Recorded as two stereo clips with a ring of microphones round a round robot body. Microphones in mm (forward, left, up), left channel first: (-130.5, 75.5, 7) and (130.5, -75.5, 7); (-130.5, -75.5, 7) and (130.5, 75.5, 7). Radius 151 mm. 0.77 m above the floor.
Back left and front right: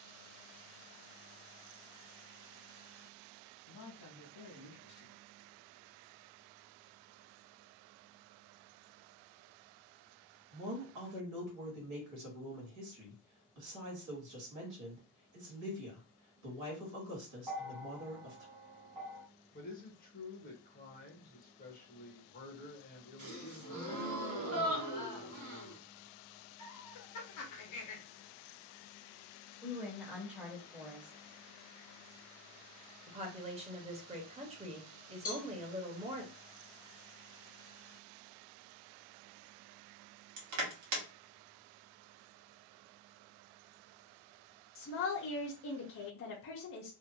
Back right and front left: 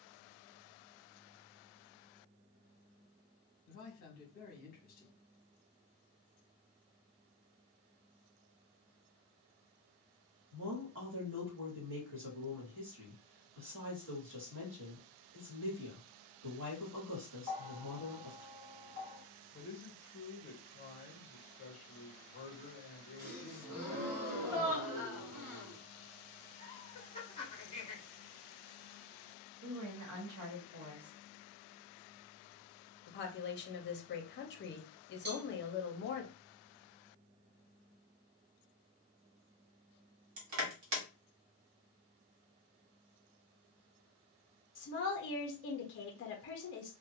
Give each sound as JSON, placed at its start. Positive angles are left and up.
{"t": 3.7, "sound": "a man speaking", "azimuth_deg": 155, "distance_m": 1.2}
{"t": 10.5, "sound": "a woman speaking", "azimuth_deg": -15, "distance_m": 1.7}
{"t": 17.5, "sound": "a bell", "azimuth_deg": -20, "distance_m": 0.9}
{"t": 19.5, "sound": "a man speaking", "azimuth_deg": 180, "distance_m": 0.8}
{"t": 23.2, "sound": "a gasp", "azimuth_deg": 0, "distance_m": 1.5}
{"t": 26.6, "sound": "laughter", "azimuth_deg": 140, "distance_m": 1.0}
{"t": 29.6, "sound": "a woman speaking", "azimuth_deg": 55, "distance_m": 1.1}
{"t": 33.1, "sound": "a woman speaking", "azimuth_deg": -100, "distance_m": 0.7}
{"t": 35.2, "sound": "a cowbell", "azimuth_deg": 85, "distance_m": 1.4}
{"t": 40.4, "sound": "crushing", "azimuth_deg": 0, "distance_m": 1.1}
{"t": 44.8, "sound": "a woman speaking", "azimuth_deg": 175, "distance_m": 0.6}